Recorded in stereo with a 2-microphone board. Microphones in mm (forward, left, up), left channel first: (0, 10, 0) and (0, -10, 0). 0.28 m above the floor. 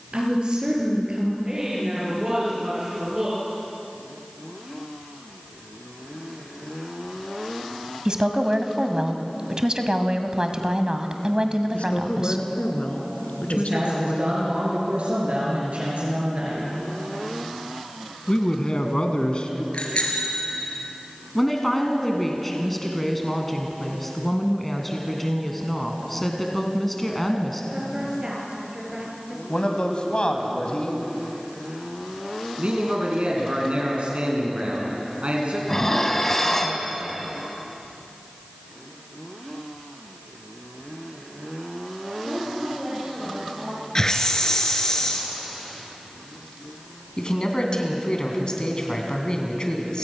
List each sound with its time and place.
0.1 s a woman speaking: 50° right (ahead or behind), 5.5 m
1.4 s a woman speaking: 30° right (ahead or behind), 5 m
8.1 s a woman speaking: 35° right (ahead or behind), 1.6 m
11.7 s a woman speaking: 70° left (ahead or behind), 3 m
13.5 s a man speaking: 70° right (ahead or behind), 5 m
18.3 s a man speaking: 45° left (ahead or behind), 2 m
19.7 s a bicycle bell: 65° left (ahead or behind), 3.5 m
21.4 s a woman speaking: 5° left (ahead or behind), 2 m
27.7 s a woman speaking: 30° right (ahead or behind), 5.5 m
29.5 s a man speaking: 45° left (ahead or behind), 2.5 m
32.6 s a man speaking: 65° right (ahead or behind), 3.5 m
35.7 s dishes clattering: 20° left (ahead or behind), 1.5 m
42.2 s a woman speaking: 25° right (ahead or behind), 6.5 m
44.0 s a hiss: 30° left (ahead or behind), 2 m
47.2 s a man speaking: 40° left (ahead or behind), 3 m